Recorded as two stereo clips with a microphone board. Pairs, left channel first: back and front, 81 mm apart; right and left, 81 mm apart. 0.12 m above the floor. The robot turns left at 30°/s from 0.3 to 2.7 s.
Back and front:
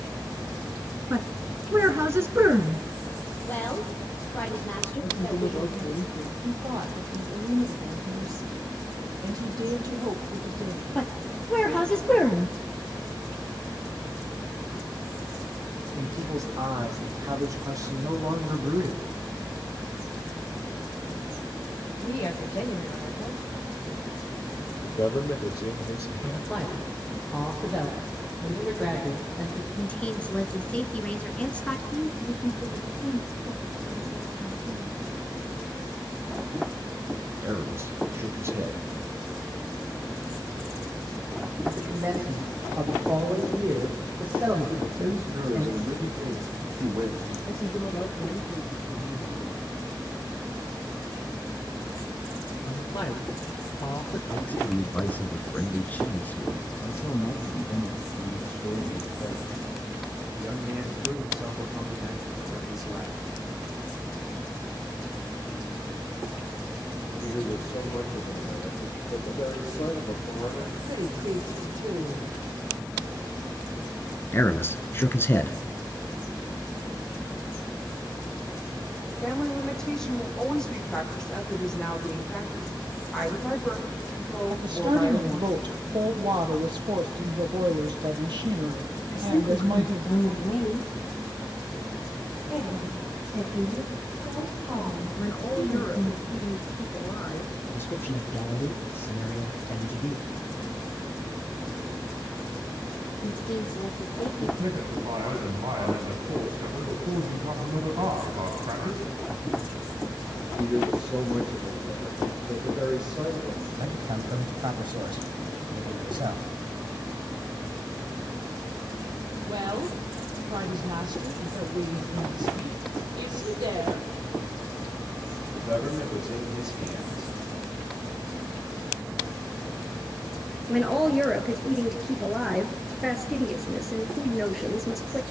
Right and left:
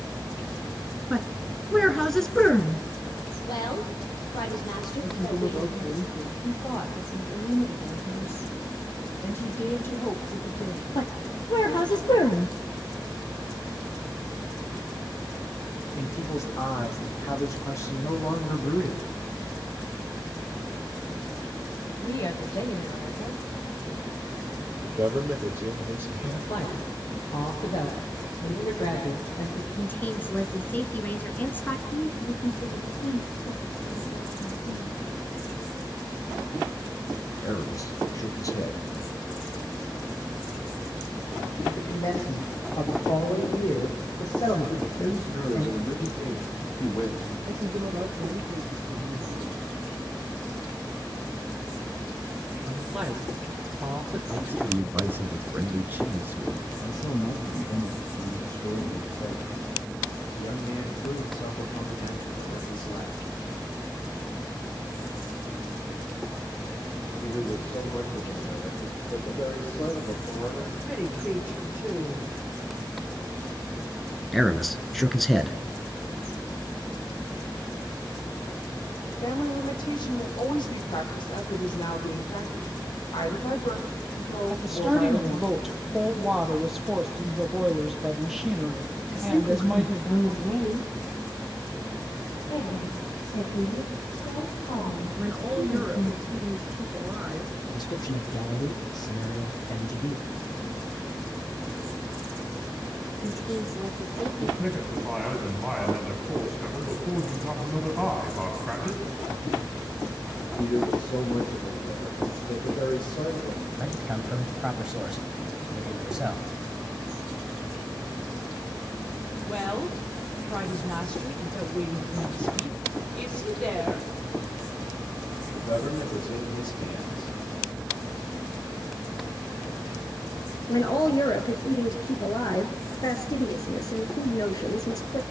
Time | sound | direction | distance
1.1 | a woman speaking | 20° left | 1.4 m
3.5 | a woman speaking | 115° right | 5 m
5.0 | a man speaking | 150° right | 3.5 m
6.4 | a woman speaking | 30° right | 3.5 m
10.9 | a woman speaking | 100° right | 2.5 m
15.9 | a man speaking | 40° right | 5 m
22.0 | a woman speaking | 125° right | 8.5 m
24.8 | a man speaking | 145° left | 4.5 m
26.2 | a man speaking | 95° right | 5.5 m
29.8 | a woman speaking | 125° right | 1.6 m
31.9 | a woman speaking | 90° right | 3.5 m
37.4 | a man speaking | 55° right | 2.5 m
41.6 | a man speaking | 60° right | 6 m
44.7 | a man speaking | 45° right | 7 m
47.5 | a man speaking | 115° left | 2.5 m
52.6 | a man speaking | 175° left | 3.5 m
54.3 | a man speaking | 130° left | 1.9 m
56.8 | a man speaking | 120° right | 5.5 m
60.4 | a man speaking | 85° right | 6.5 m
67.2 | a man speaking | 135° right | 7.5 m
70.8 | a woman speaking | 15° right | 6 m
74.3 | a man speaking | straight behind | 1.1 m
79.2 | a woman speaking | 95° right | 7 m
84.5 | a woman speaking | 5° left | 3.5 m
89.1 | a woman speaking | 145° right | 4.5 m
92.5 | a woman speaking | 75° right | 8.5 m
95.2 | a woman speaking | 150° left | 1.4 m
97.7 | a man speaking | 120° right | 5 m
103.2 | a woman speaking | 175° right | 4.5 m
104.6 | a man speaking | 5° right | 7.5 m
110.6 | a man speaking | 80° right | 5 m
113.7 | a man speaking | 5° left | 5.5 m
119.5 | a woman speaking | 15° right | 5.5 m
125.5 | a man speaking | 80° right | 7 m
130.7 | a woman speaking | 85° right | 2 m